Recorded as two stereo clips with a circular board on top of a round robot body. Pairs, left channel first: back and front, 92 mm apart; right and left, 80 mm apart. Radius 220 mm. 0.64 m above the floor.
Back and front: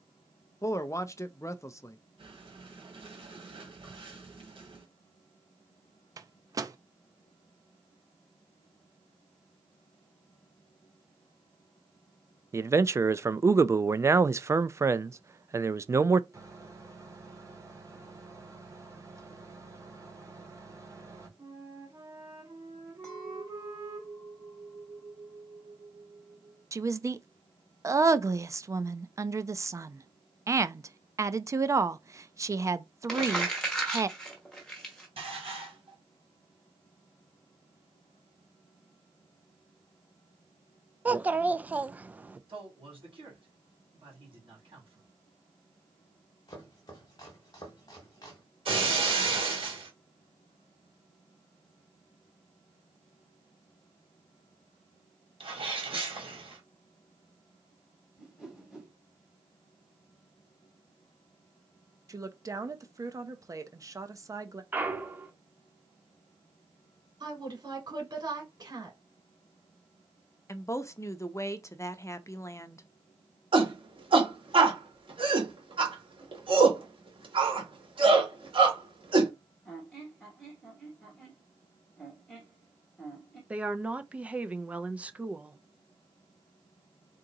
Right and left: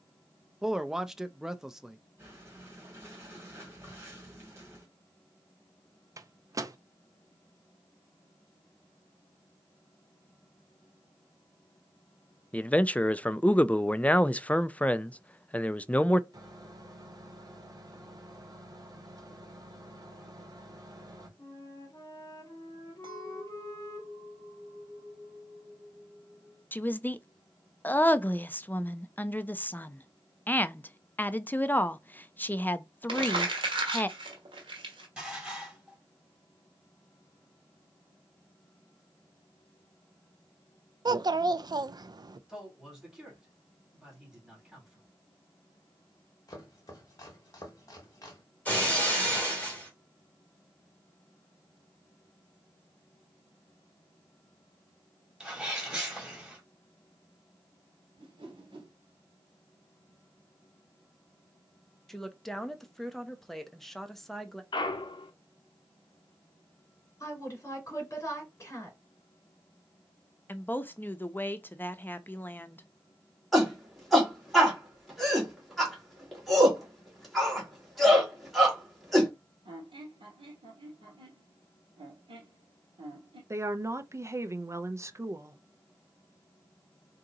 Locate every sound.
0.6 s a man speaking: 170° left, 0.6 m
2.2 s breathing: 25° left, 2 m
6.2 s a microwave: 50° left, 0.6 m
12.5 s a man speaking: 30° right, 0.5 m
16.3 s a microwave: 55° left, 1.6 m
21.4 s a flute: 45° right, 1.9 m
23.0 s a clink: 100° left, 1.6 m
26.7 s a woman speaking: 35° right, 0.6 m
33.1 s crumpling: 95° left, 1.3 m
35.2 s dishes clattering: 10° left, 3 m
41.0 s a child speaking: 70° left, 0.5 m
42.5 s a man speaking: 10° left, 3 m
46.5 s chopping: 135° right, 0.6 m
48.6 s breaking glass: 20° right, 2.5 m
55.4 s a sneeze: 5° left, 3 m
58.2 s a whoosh: 85° left, 1.6 m
62.1 s a woman speaking: 5° right, 0.9 m
64.7 s a clunk: 70° right, 0.7 m
67.2 s a woman speaking: 40° right, 2.5 m
70.5 s a woman speaking: 145° right, 0.8 m
73.5 s a shout: straight ahead, 2.5 m
79.7 s a squeak: 95° left, 1.3 m
83.5 s a woman speaking: 70° left, 0.7 m